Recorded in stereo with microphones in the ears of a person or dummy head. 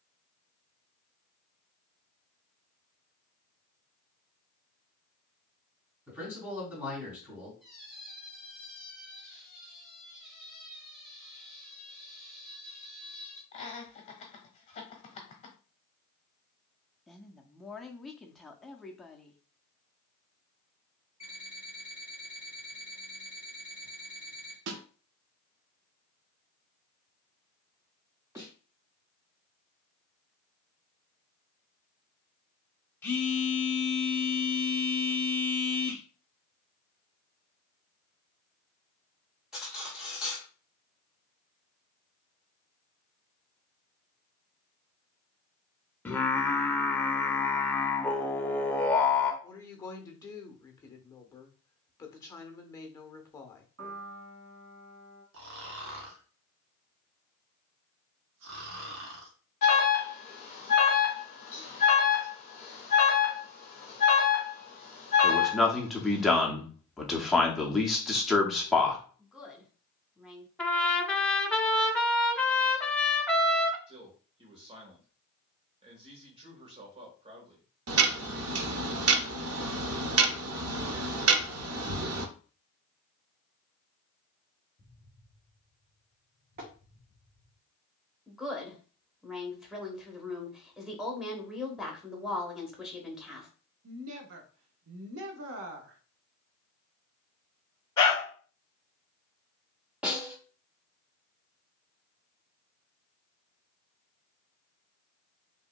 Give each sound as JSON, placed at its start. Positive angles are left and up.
{"t": 6.1, "sound": "a man speaking", "side_deg": -10, "distance_m": 3.0}
{"t": 7.6, "sound": "a squeak", "side_deg": 0, "distance_m": 1.4}
{"t": 13.5, "sound": "laughter", "side_deg": 35, "distance_m": 1.4}
{"t": 17.1, "sound": "a woman speaking", "side_deg": 0, "distance_m": 0.6}
{"t": 21.2, "sound": "an alarm clock", "side_deg": -15, "distance_m": 2.0}
{"t": 24.7, "sound": "a snare drum", "side_deg": -70, "distance_m": 0.7}
{"t": 28.4, "sound": "a snare drum", "side_deg": -15, "distance_m": 2.5}
{"t": 33.0, "sound": "a phone buzzing", "side_deg": 10, "distance_m": 0.8}
{"t": 39.5, "sound": "cutlery clinking", "side_deg": -5, "distance_m": 1.8}
{"t": 46.0, "sound": "singing", "side_deg": 10, "distance_m": 0.6}
{"t": 49.4, "sound": "a woman speaking", "side_deg": 15, "distance_m": 0.9}
{"t": 53.8, "sound": "a piano", "side_deg": -70, "distance_m": 2.5}
{"t": 55.3, "sound": "snoring", "side_deg": -70, "distance_m": 1.0}
{"t": 59.6, "sound": "an alarm", "side_deg": 40, "distance_m": 1.3}
{"t": 65.2, "sound": "a man speaking", "side_deg": 0, "distance_m": 0.9}
{"t": 69.2, "sound": "a woman speaking", "side_deg": -5, "distance_m": 1.1}
{"t": 70.6, "sound": "a trumpet", "side_deg": 10, "distance_m": 0.8}
{"t": 73.9, "sound": "a man speaking", "side_deg": -30, "distance_m": 1.4}
{"t": 77.9, "sound": "ticking", "side_deg": -70, "distance_m": 0.6}
{"t": 84.8, "sound": "an explosion", "side_deg": -25, "distance_m": 2.0}
{"t": 86.6, "sound": "tapping", "side_deg": -45, "distance_m": 1.1}
{"t": 88.3, "sound": "a woman speaking", "side_deg": -5, "distance_m": 1.2}
{"t": 93.8, "sound": "a woman speaking", "side_deg": -70, "distance_m": 1.0}
{"t": 98.0, "sound": "a dog barking", "side_deg": 20, "distance_m": 1.3}
{"t": 100.0, "sound": "a snare drum", "side_deg": -5, "distance_m": 1.1}